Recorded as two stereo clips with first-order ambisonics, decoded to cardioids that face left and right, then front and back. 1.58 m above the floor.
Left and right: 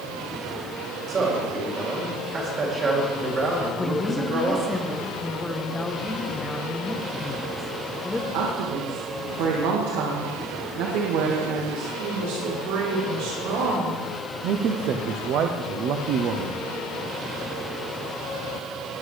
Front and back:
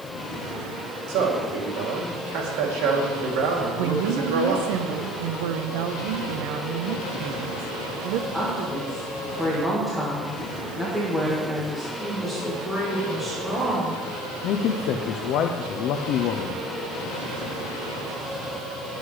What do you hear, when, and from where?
1.1 s a man speaking: 155° right, 3 m
3.8 s a woman speaking: 170° left, 0.8 m
8.3 s a woman speaking: 95° right, 1.7 m
12.0 s a woman speaking: 95° right, 4 m
14.4 s a man speaking: 45° right, 0.6 m